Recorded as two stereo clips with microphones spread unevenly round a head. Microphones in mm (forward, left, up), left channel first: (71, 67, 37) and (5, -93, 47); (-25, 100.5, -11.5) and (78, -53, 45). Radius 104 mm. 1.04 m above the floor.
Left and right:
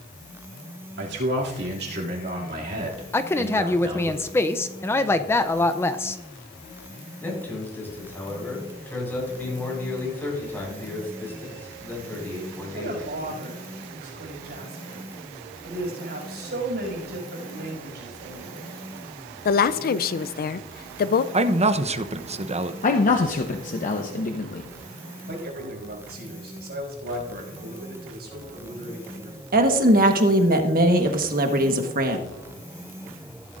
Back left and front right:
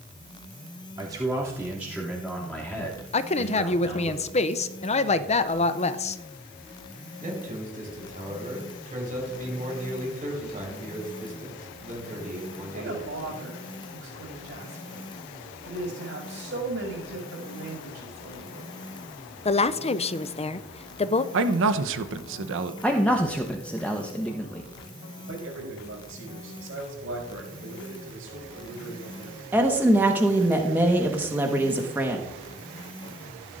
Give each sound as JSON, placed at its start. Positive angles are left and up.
{"t": 1.0, "sound": "a man speaking", "azimuth_deg": -130, "distance_m": 2.5}
{"t": 3.1, "sound": "a woman speaking", "azimuth_deg": 135, "distance_m": 0.5}
{"t": 7.2, "sound": "a man speaking", "azimuth_deg": -10, "distance_m": 6.5}
{"t": 12.7, "sound": "a woman speaking", "azimuth_deg": -90, "distance_m": 7.0}
{"t": 19.4, "sound": "a woman speaking", "azimuth_deg": 85, "distance_m": 0.5}
{"t": 21.3, "sound": "a man speaking", "azimuth_deg": -65, "distance_m": 0.8}
{"t": 22.8, "sound": "a man speaking", "azimuth_deg": 55, "distance_m": 0.9}
{"t": 25.3, "sound": "a man speaking", "azimuth_deg": -90, "distance_m": 5.5}
{"t": 29.5, "sound": "a woman speaking", "azimuth_deg": -145, "distance_m": 1.2}